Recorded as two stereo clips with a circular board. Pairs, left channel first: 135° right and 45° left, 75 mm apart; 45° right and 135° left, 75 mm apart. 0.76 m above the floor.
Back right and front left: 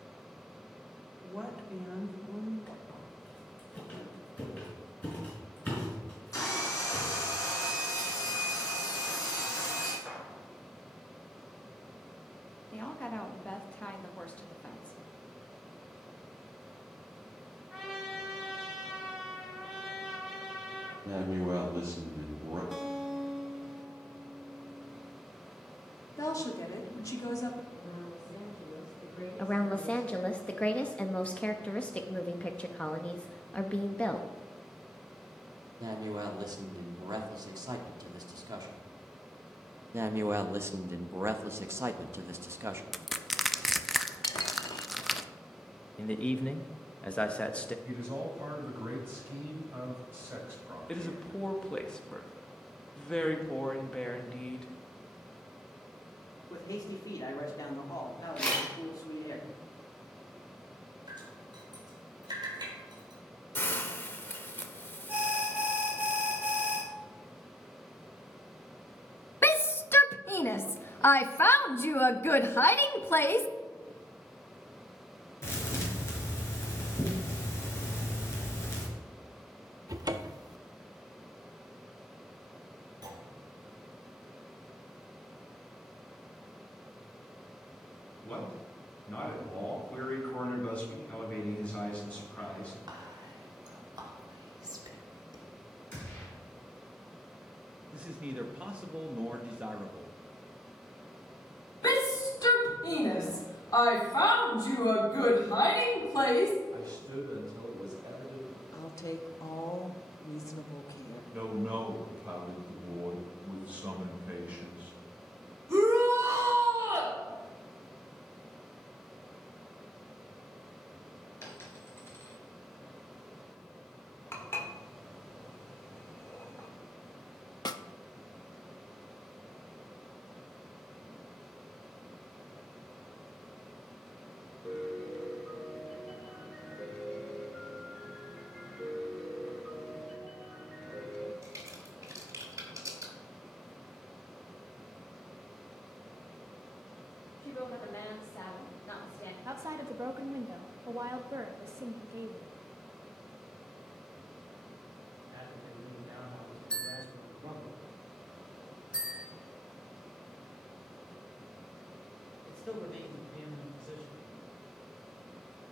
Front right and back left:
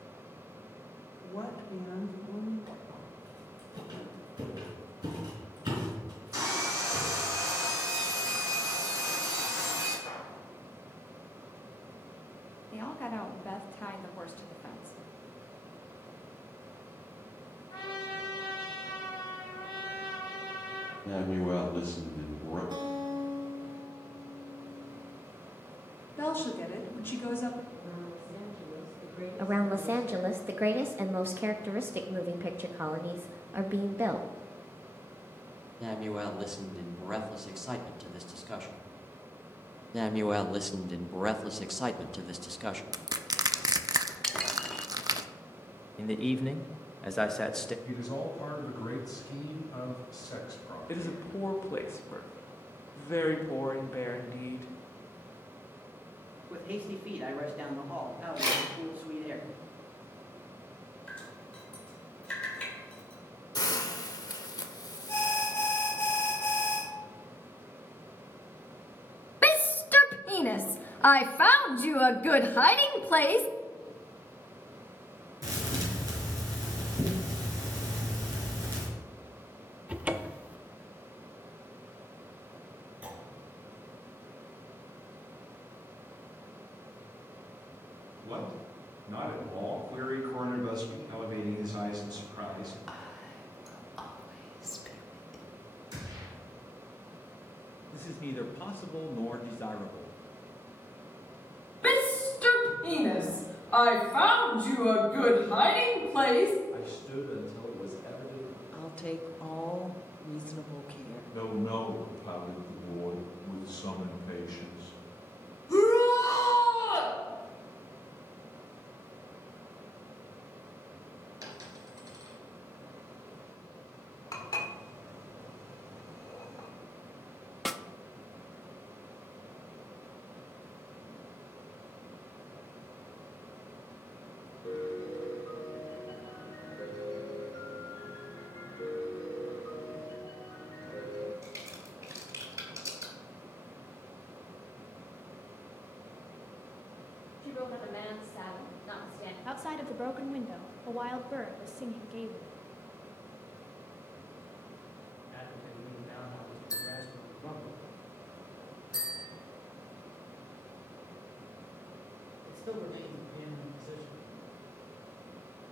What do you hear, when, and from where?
1.2 s a woman speaking: 35° right, 2.5 m
2.7 s a squeak: 160° left, 4.5 m
6.3 s sawing: straight behind, 4.5 m
10.1 s a gunshot: 35° right, 3.5 m
12.7 s a woman speaking: 80° right, 1.0 m
17.7 s a trumpet: 40° right, 4.5 m
21.1 s a man speaking: 10° left, 1.5 m
22.7 s a guitar: 130° left, 1.4 m
26.2 s a woman speaking: 100° right, 1.7 m
27.7 s a woman speaking: 160° right, 5.5 m
29.4 s a woman speaking: 165° left, 0.8 m
35.8 s a man speaking: 50° left, 1.5 m
39.9 s a man speaking: 50° left, 0.8 m
42.9 s crushing: 135° left, 0.5 m
44.2 s dishes clattering: 125° right, 0.8 m
46.0 s a man speaking: 110° right, 0.6 m
47.9 s a man speaking: 15° right, 5 m
50.9 s a woman speaking: 65° right, 1.2 m
56.5 s a man speaking: 160° right, 2.5 m
58.4 s a camera shutter: 155° left, 5 m
61.1 s dripping: 30° left, 4 m
63.5 s a hiss: 75° right, 1.1 m
65.1 s an alarm: 5° right, 2 m
69.4 s a shout: 95° right, 0.5 m
75.4 s a thud: 175° left, 4.5 m
79.9 s a cupboard door: 65° left, 0.6 m
83.0 s a clunk: 65° left, 2 m
88.2 s a man speaking: 155° left, 6 m
92.9 s whispering: 45° left, 2.5 m
95.9 s a gunshot: 165° left, 6 m
97.9 s a man speaking: 15° right, 0.9 m
101.8 s a shout: 115° right, 2.5 m
106.7 s a man speaking: 15° left, 5 m
108.7 s a woman speaking: 110° right, 1.0 m
111.3 s a man speaking: 25° right, 3.5 m
115.7 s a shout: straight ahead, 3 m
121.4 s a dropped coin: 170° left, 3 m
124.3 s dishes clattering: 80° right, 1.7 m
127.7 s a snare drum: 135° right, 0.5 m
134.7 s a piano: 50° right, 2.5 m
141.4 s a crack: 90° left, 2.5 m
147.4 s a woman speaking: 85° right, 1.4 m
149.4 s a woman speaking: 55° left, 0.9 m
155.3 s a man speaking: 15° left, 4.5 m
156.7 s a bell: 60° right, 1.0 m
158.9 s a bell: 30° right, 3.5 m
162.4 s a man speaking: 150° left, 3 m